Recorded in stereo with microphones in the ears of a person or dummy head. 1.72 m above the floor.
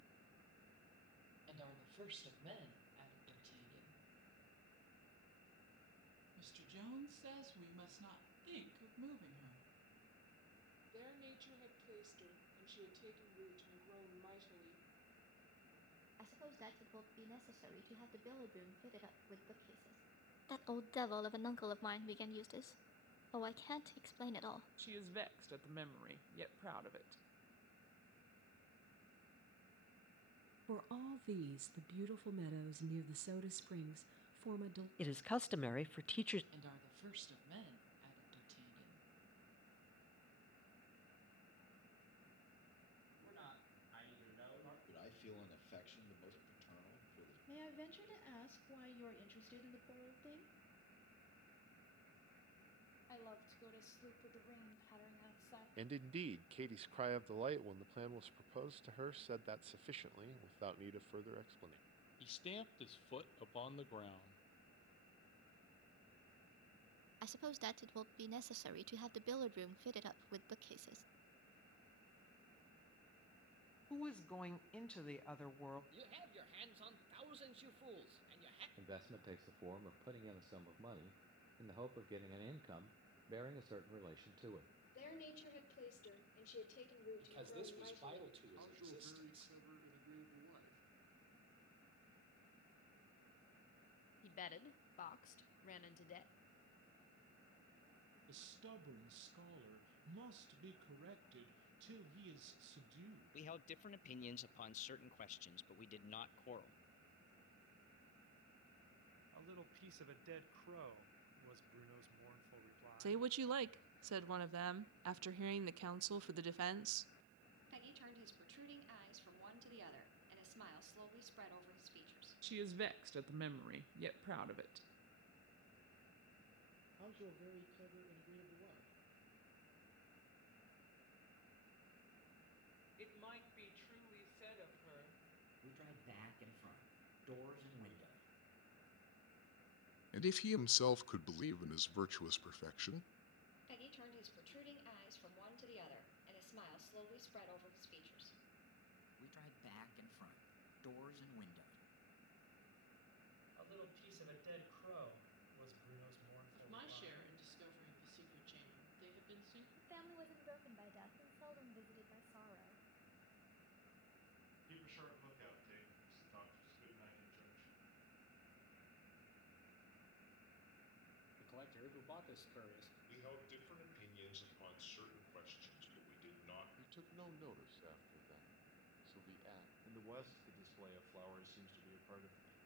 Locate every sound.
1.5 s a woman speaking: 20° right (ahead or behind), 7.5 m; by 4.0 s 35° right (ahead or behind), 5 m
6.4 s a woman speaking: 65° right (ahead or behind), 4 m
10.9 s a woman speaking: 20° right (ahead or behind), 5 m
16.2 s a woman speaking: 20° right (ahead or behind), 3 m
20.5 s a woman speaking: 15° left (ahead or behind), 0.6 m
24.8 s a woman speaking: 15° right (ahead or behind), 0.8 m
30.7 s a woman speaking: 50° right (ahead or behind), 0.8 m
35.0 s a man speaking: 5° left (ahead or behind), 0.5 m
36.5 s a woman speaking: 65° right (ahead or behind), 3 m
43.2 s a man speaking: 65° right (ahead or behind), 8.5 m
44.9 s a man speaking: 40° left (ahead or behind), 4.5 m
47.5 s a woman speaking: 10° left (ahead or behind), 4.5 m
53.1 s a woman speaking: 20° left (ahead or behind), 4 m
55.8 s a man speaking: 30° right (ahead or behind), 0.7 m
62.2 s a man speaking: 35° left (ahead or behind), 1.2 m
67.2 s a woman speaking: 80° right, 0.6 m
73.9 s a woman speaking: centre (ahead or behind), 1.3 m
75.9 s a man speaking: 30° right (ahead or behind), 2 m
78.8 s a man speaking: 20° right (ahead or behind), 1.4 m
84.9 s a woman speaking: 45° left (ahead or behind), 7 m
87.2 s a man speaking: 30° right (ahead or behind), 4.5 m
88.6 s a man speaking: 80° right, 3.5 m
94.2 s a woman speaking: 35° left (ahead or behind), 1.1 m
98.3 s a man speaking: 60° right (ahead or behind), 1.9 m
103.3 s a man speaking: 40° left (ahead or behind), 0.7 m
109.3 s a man speaking: 65° right (ahead or behind), 1.4 m
113.0 s a woman speaking: 75° right (ahead or behind), 0.9 m
117.7 s a woman speaking: 65° right (ahead or behind), 4 m
122.4 s a woman speaking: 50° right (ahead or behind), 0.7 m
127.0 s a man speaking: 35° right (ahead or behind), 2 m
133.0 s a woman speaking: 10° left (ahead or behind), 7.5 m
135.6 s a man speaking: 50° right (ahead or behind), 4 m
140.1 s a man speaking: 70° left (ahead or behind), 0.6 m
143.7 s a woman speaking: 30° left (ahead or behind), 6.5 m
149.2 s a man speaking: 75° left (ahead or behind), 1.8 m
153.6 s a man speaking: 85° right, 7.5 m
156.6 s a woman speaking: 55° right (ahead or behind), 5.5 m
159.8 s a woman speaking: 15° right (ahead or behind), 2.5 m
164.7 s a man speaking: 50° right (ahead or behind), 10 m
171.4 s a man speaking: 20° left (ahead or behind), 3.5 m
173.1 s a man speaking: 40° left (ahead or behind), 7 m
176.8 s a man speaking: 25° right (ahead or behind), 2 m
179.8 s a man speaking: 15° right (ahead or behind), 2.5 m